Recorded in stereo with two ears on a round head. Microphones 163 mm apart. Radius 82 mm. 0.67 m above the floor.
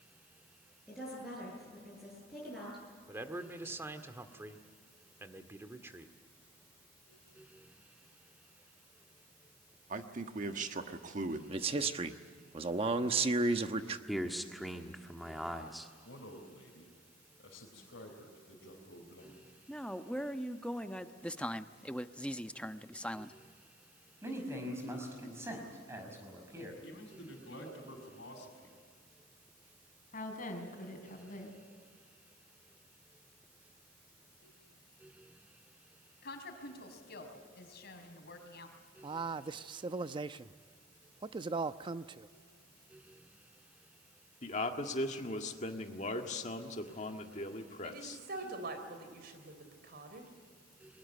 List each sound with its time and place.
0.9 s a woman speaking: centre (ahead or behind), 9.5 m
3.1 s a man speaking: 15° right (ahead or behind), 1.5 m
9.9 s a man speaking: 45° right (ahead or behind), 1.4 m
11.5 s a man speaking: 30° right (ahead or behind), 1.1 m
14.1 s a man speaking: centre (ahead or behind), 1.4 m
16.1 s a man speaking: 75° left (ahead or behind), 3.5 m
19.7 s a woman speaking: 5° left (ahead or behind), 1.1 m
21.2 s a man speaking: 5° left (ahead or behind), 0.6 m
24.2 s a man speaking: 15° right (ahead or behind), 5.5 m
26.8 s a man speaking: 65° left (ahead or behind), 5 m
30.1 s a woman speaking: 45° left (ahead or behind), 5 m
36.2 s a woman speaking: 60° left (ahead or behind), 4 m
39.0 s a man speaking: 25° right (ahead or behind), 0.5 m
44.4 s a man speaking: 40° left (ahead or behind), 1.8 m
47.8 s a woman speaking: 55° right (ahead or behind), 4 m